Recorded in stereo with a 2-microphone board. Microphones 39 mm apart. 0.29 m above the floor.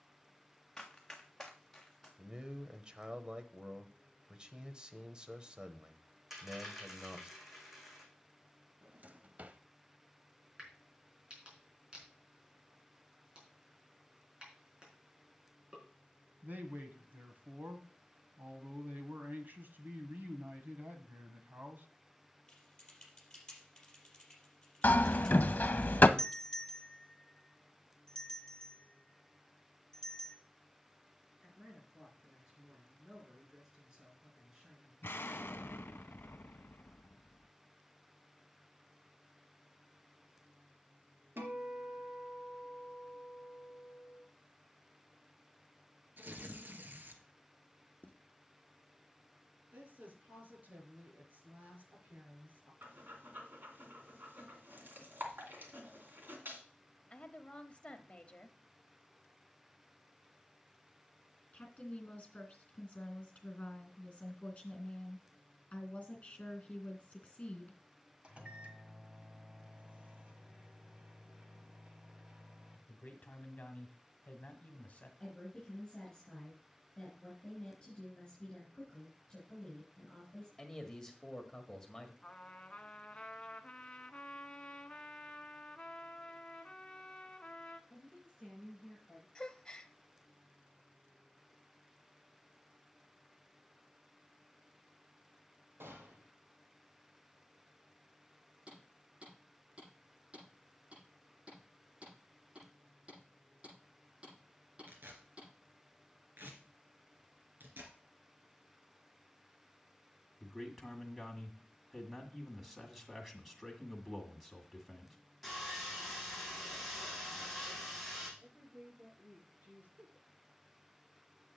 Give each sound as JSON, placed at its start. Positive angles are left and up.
{"t": 0.8, "sound": "running footsteps", "side_deg": 10, "distance_m": 2.0}
{"t": 2.2, "sound": "a man speaking", "side_deg": -25, "distance_m": 0.9}
{"t": 6.3, "sound": "a dropped coin", "side_deg": -10, "distance_m": 2.5}
{"t": 8.8, "sound": "a drawer", "side_deg": -45, "distance_m": 0.6}
{"t": 10.6, "sound": "a crack", "side_deg": -30, "distance_m": 4.5}
{"t": 16.4, "sound": "a man speaking", "side_deg": -55, "distance_m": 1.6}
{"t": 22.5, "sound": "typing on a keyboard", "side_deg": 10, "distance_m": 4.5}
{"t": 24.8, "sound": "hammering", "side_deg": 50, "distance_m": 0.5}
{"t": 26.2, "sound": "a doorbell", "side_deg": 15, "distance_m": 1.4}
{"t": 31.4, "sound": "a man speaking", "side_deg": -20, "distance_m": 4.5}
{"t": 35.0, "sound": "an explosion", "side_deg": 80, "distance_m": 0.5}
{"t": 41.4, "sound": "a guitar", "side_deg": -70, "distance_m": 2.5}
{"t": 46.2, "sound": "tearing paper", "side_deg": -55, "distance_m": 1.4}
{"t": 48.0, "sound": "footsteps", "side_deg": 45, "distance_m": 1.1}
{"t": 49.7, "sound": "a woman speaking", "side_deg": -50, "distance_m": 4.5}
{"t": 52.8, "sound": "breathing", "side_deg": -60, "distance_m": 2.5}
{"t": 57.1, "sound": "a woman speaking", "side_deg": 30, "distance_m": 1.1}
{"t": 61.5, "sound": "a woman speaking", "side_deg": 30, "distance_m": 3.0}
{"t": 68.2, "sound": "a microwave", "side_deg": -30, "distance_m": 1.7}
{"t": 72.9, "sound": "a man speaking", "side_deg": 40, "distance_m": 1.6}
{"t": 75.2, "sound": "a woman speaking", "side_deg": 20, "distance_m": 4.0}
{"t": 80.6, "sound": "a man speaking", "side_deg": 15, "distance_m": 1.6}
{"t": 82.2, "sound": "a trumpet", "side_deg": 30, "distance_m": 0.7}
{"t": 87.9, "sound": "a woman speaking", "side_deg": -15, "distance_m": 6.0}
{"t": 89.3, "sound": "a gasp", "side_deg": 15, "distance_m": 0.7}
{"t": 95.8, "sound": "a gunshot", "side_deg": -85, "distance_m": 1.8}
{"t": 98.7, "sound": "hammering", "side_deg": -35, "distance_m": 8.0}
{"t": 104.9, "sound": "tearing paper", "side_deg": -65, "distance_m": 3.0}
{"t": 110.4, "sound": "a man speaking", "side_deg": 0, "distance_m": 1.6}
{"t": 115.4, "sound": "sawing", "side_deg": 0, "distance_m": 5.5}
{"t": 118.4, "sound": "a woman speaking", "side_deg": -40, "distance_m": 6.5}
{"t": 120.0, "sound": "a giggle", "side_deg": -30, "distance_m": 1.7}